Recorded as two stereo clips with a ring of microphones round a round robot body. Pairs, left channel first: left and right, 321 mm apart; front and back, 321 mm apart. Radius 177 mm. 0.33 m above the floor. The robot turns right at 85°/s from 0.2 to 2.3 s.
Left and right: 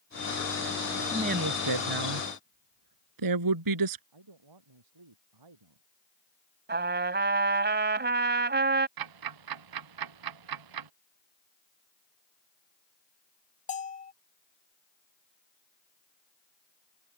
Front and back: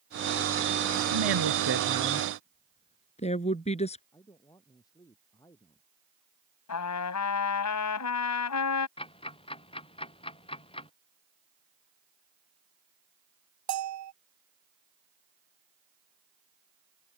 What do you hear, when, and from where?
1.1 s a woman speaking: 175° right; by 4.0 s 75° right
4.1 s a man speaking: 80° right
6.7 s a trumpet: 35° right
9.0 s ticking: 75° right
13.7 s a bell: 155° left